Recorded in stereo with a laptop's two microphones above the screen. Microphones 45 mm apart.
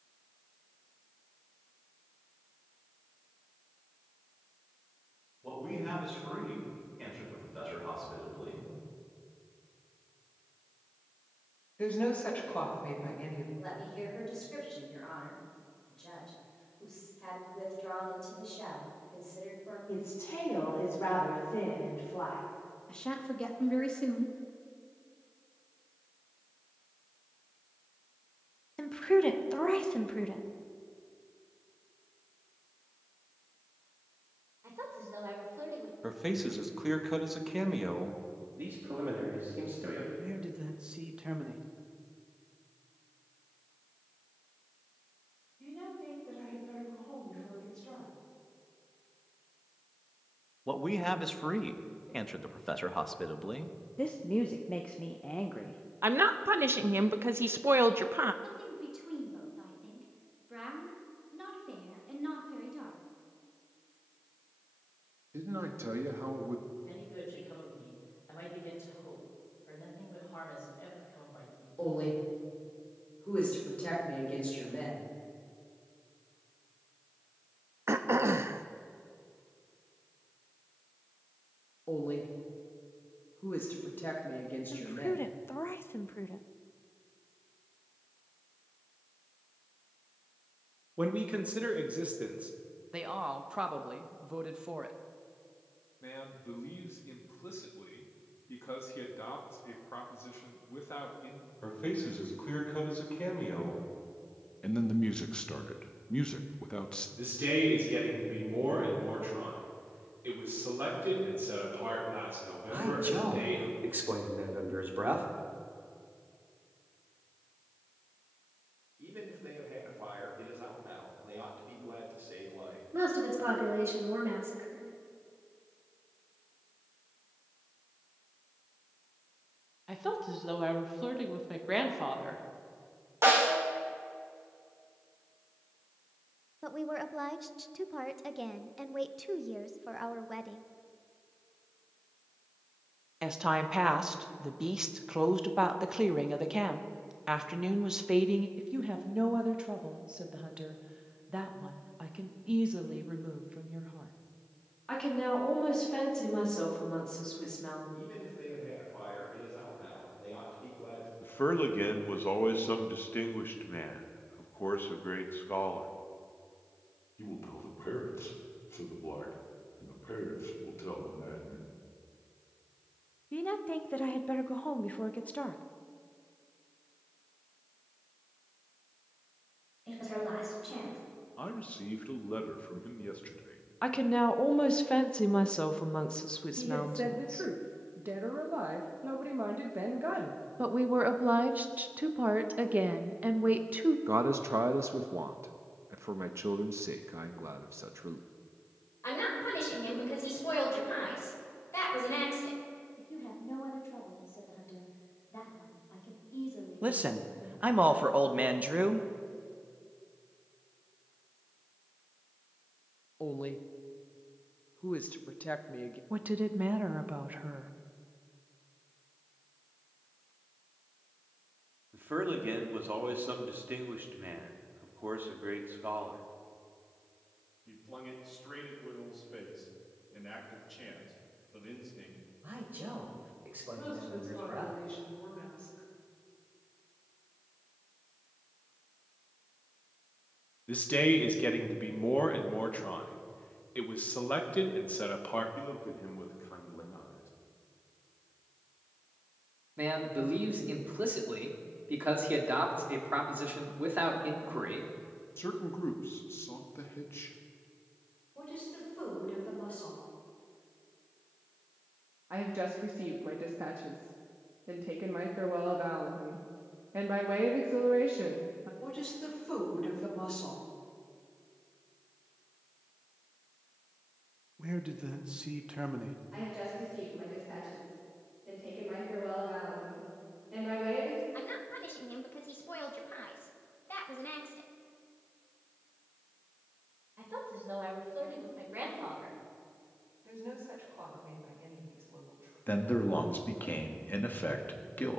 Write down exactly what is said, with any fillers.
What we have is free, answered the professor hospitably. There's no such clock made by any of Let me hear her description, Your Honor. The judge, who s- had withdrawn into the shadow, considered for a Its tail is rather thin and flat. I shan't forget them very soon. Imprudent, thrice imprudent. I felt as though I were flirting with. Her face is as clear cut as a cameo. These preliminaries seems to be. Where did that sea terminate? Do you now think that I had better go home before it gets dark? What we have is free, answered the professor hospitably. This music makes me angry. I'm not punishing him because he spoiled your pie. Something between both, I think. Brown, not fair, and not very dark. Didn't I tell you how it would? Any good should come of me, I might begin to hope, for nothing but harm has ever come of my deeds. Only, who is to protect me against your men? Only, who is to protect me against your men? Imprudent, thrice imprudent. When we consider existence, they all probably voted for it. Man believes implicitly because he adopts a proposition without in. Her face is as clear cut as a cameo. And then the music started. Music without. This day is getting to be more and more trying. It was selected and set apart last November as a day of. exclaimed Ned under his breath. Even if they have had a fire, it is out now, and they ought to be glad to save life. Most of its population were massacred. I felt as though I were flirting with my grandfather. But we were obliged to part again and wait two years for our wedding. As time passed, the beasts closed about the clearing of the camp. Afternoon was fading. If you have no other trouble, said the hunter, that one I can easily remove from your heart. I can now almost fancy myself amongst the Swiss mountains. Even if they have had a fire, it is out now, and they ought to be glad to. Ferligan was always some distinguished man, of course a great scholar. He will tell the parrots, said the black, and the parrots will tell the madmen. Do you not think that I had better go home before it gets dark? It was her last chance. I received a letter from him yesterday. I can now almost fancy myself amongst the Swiss mountains. He had said the truth. Dead or alive, nobody minded Van Gun. But we were obliged to part again and wait two. God has tried us with want, and for my children's sake I am glad of such relief. I'm not punishing him because he spoiled your pies. That was an accident. If you have no other trouble, said the hunter, that one I can easily. Listen, I'm all for old man Drew. Only, who is to protect me again? What did it matter about her? Ferligan was always some distinguished man, of course a great scholar. He flung it straight at Will's face, an act of chance, of instinct. By Jove, exclaimed Most Ned of its under his breath. population were massacred. This day is getting to be more and more trying. It was selected and set apart. He looked at him with kindling eyes. Man believes implicitly because he adopts a proposition without inquiry. Certain groups sought the headship. What is the food of the Poisson? I have just received my dispatches, and taken my farewell of Alan, and by way of exhilaration. What is the food of the Poisson? Where did the sea terminate? I have just received my dispatches, and taken my farewell of Alan, and by way of ex- I'm not punishing him because he spoiled your pies. That was an accident. I felt as though I were flirting with my grandfather. There's no such clock made by any of these local tribes. Then their lungs became, in effect, gills.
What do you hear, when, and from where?
5.4 s a man speaking: centre (ahead or behind), 4.5 m
11.8 s a woman speaking: 35° left (ahead or behind), 4.5 m
13.6 s a woman speaking: 10° left (ahead or behind), 4 m
19.9 s a woman speaking: 85° left, 3 m
22.9 s a woman speaking: 20° left (ahead or behind), 1.7 m
28.8 s a woman speaking: 20° left (ahead or behind), 0.8 m
34.6 s a woman speaking: 85° right, 3 m
36.0 s a man speaking: 5° right (ahead or behind), 1.5 m
38.6 s a man speaking: 55° right (ahead or behind), 2 m
40.2 s a man speaking: 20° right (ahead or behind), 1.2 m
45.6 s a woman speaking: 15° left (ahead or behind), 5.5 m
50.7 s a man speaking: 10° left (ahead or behind), 0.9 m
54.0 s a woman speaking: 25° left (ahead or behind), 0.7 m
56.0 s a woman speaking: 55° right (ahead or behind), 0.6 m
58.4 s a woman speaking: 10° right (ahead or behind), 1.9 m
65.3 s a man speaking: 70° right (ahead or behind), 1.4 m
66.8 s a man speaking: 75° left (ahead or behind), 5.5 m
71.8 s a woman speaking: 30° left (ahead or behind), 3 m
77.9 s throat clearing: 70° right (ahead or behind), 0.5 m
81.9 s a woman speaking: 45° left (ahead or behind), 1.1 m
84.7 s a woman speaking: 60° left (ahead or behind), 0.5 m
91.0 s a man speaking: 30° right (ahead or behind), 0.8 m
92.9 s a man speaking: 20° right (ahead or behind), 0.6 m
96.0 s a man speaking: 70° left (ahead or behind), 1.5 m
101.6 s a man speaking: 35° left (ahead or behind), 4 m
104.6 s a man speaking: 20° left (ahead or behind), 0.6 m
107.2 s a man speaking: 55° right (ahead or behind), 3.5 m
112.7 s a man speaking: 45° right (ahead or behind), 2 m
119.0 s a man speaking: 55° right (ahead or behind), 2.5 m
122.9 s a woman speaking: 70° right (ahead or behind), 2.5 m
129.9 s a woman speaking: 5° right (ahead or behind), 1.0 m
133.2 s a snare drum: 70° right (ahead or behind), 4 m
136.6 s a woman speaking: centre (ahead or behind), 0.8 m
143.2 s a woman speaking: 15° right (ahead or behind), 0.6 m
148.6 s a woman speaking: 25° right (ahead or behind), 0.9 m
154.9 s a woman speaking: 15° left (ahead or behind), 2 m
157.9 s a man speaking: 15° left (ahead or behind), 2.5 m
161.2 s a man speaking: 50° left (ahead or behind), 1.2 m
167.2 s a man speaking: 80° left, 2.5 m
173.3 s a woman speaking: 30° left (ahead or behind), 0.6 m
179.9 s a woman speaking: 5° right (ahead or behind), 5 m
181.4 s a man speaking: 35° left (ahead or behind), 1.1 m
183.8 s a woman speaking: 20° left (ahead or behind), 0.6 m
186.6 s a woman speaking: 50° right (ahead or behind), 1.2 m
190.6 s a woman speaking: 35° right (ahead or behind), 0.9 m
194.1 s a man speaking: 80° right, 0.6 m
199.0 s a woman speaking: 85° left, 4 m
203.0 s a woman speaking: 75° left (ahead or behind), 3 m
206.8 s a man speaking: 35° right (ahead or behind), 0.8 m
213.2 s a woman speaking: 35° left (ahead or behind), 0.7 m
216.1 s a woman speaking: 35° right (ahead or behind), 0.8 m
221.9 s a man speaking: 45° right (ahead or behind), 1.6 m
227.7 s a man speaking: centre (ahead or behind), 5.5 m
232.4 s a man speaking: 45° right (ahead or behind), 4 m
233.8 s a woman speaking: 25° left (ahead or behind), 4 m
240.7 s a man speaking: 35° left (ahead or behind), 0.9 m
245.6 s a man speaking: 70° left (ahead or behind), 1.4 m
249.8 s a man speaking: 40° right (ahead or behind), 2 m
255.4 s a man speaking: 65° left (ahead or behind), 1.4 m
258.4 s a woman speaking: 35° left (ahead or behind), 3.5 m
262.3 s a woman speaking: 60° right (ahead or behind), 1.0 m
268.8 s a woman speaking: 10° left (ahead or behind), 4.5 m
274.6 s a man speaking: 20° right (ahead or behind), 0.8 m
276.3 s a woman speaking: 10° right (ahead or behind), 3.5 m
281.3 s a woman speaking: 50° left (ahead or behind), 1.4 m
287.2 s a woman speaking: 45° right (ahead or behind), 5 m
290.2 s a woman speaking: 65° right (ahead or behind), 6 m
292.7 s a man speaking: 45° left (ahead or behind), 1.5 m